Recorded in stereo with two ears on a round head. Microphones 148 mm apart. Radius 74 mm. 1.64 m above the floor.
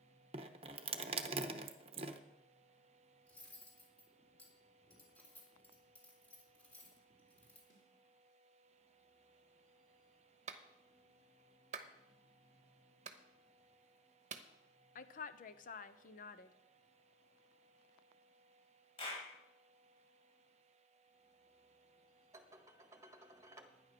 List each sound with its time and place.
0.3 s dripping: 35° right (ahead or behind), 0.9 m
3.2 s cutlery clinking: 10° left (ahead or behind), 3 m
7.7 s a snare drum: 55° left (ahead or behind), 4 m
10.5 s a clap: 45° right (ahead or behind), 1.0 m
14.9 s a woman speaking: 50° left (ahead or behind), 0.9 m
19.0 s a clap: 35° left (ahead or behind), 7.5 m
22.3 s dishes clattering: 20° right (ahead or behind), 1.4 m